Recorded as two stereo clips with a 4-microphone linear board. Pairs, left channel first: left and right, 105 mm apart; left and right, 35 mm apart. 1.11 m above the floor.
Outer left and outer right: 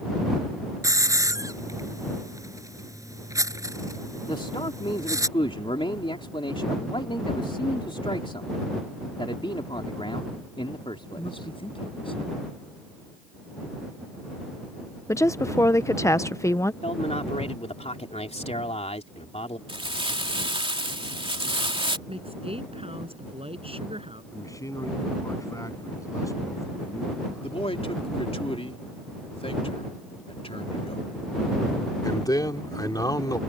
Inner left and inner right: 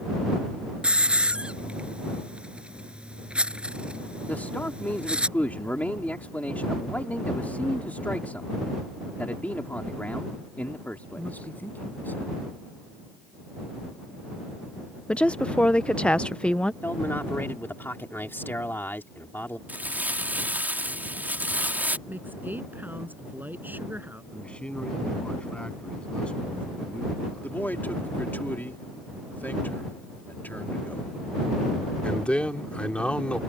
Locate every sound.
0.8 s a hiss: 30° right (ahead or behind)
4.3 s a man speaking: 50° left (ahead or behind)
11.2 s a man speaking: 50° left (ahead or behind)
15.1 s a woman speaking: 30° left (ahead or behind)
16.8 s a man speaking: 75° left (ahead or behind)
19.7 s crumpling: 50° right (ahead or behind)
22.1 s a woman speaking: 60° right (ahead or behind)
24.3 s a man speaking: 30° left (ahead or behind)
27.4 s a man speaking: 60° left (ahead or behind)
32.0 s a man speaking: 35° left (ahead or behind)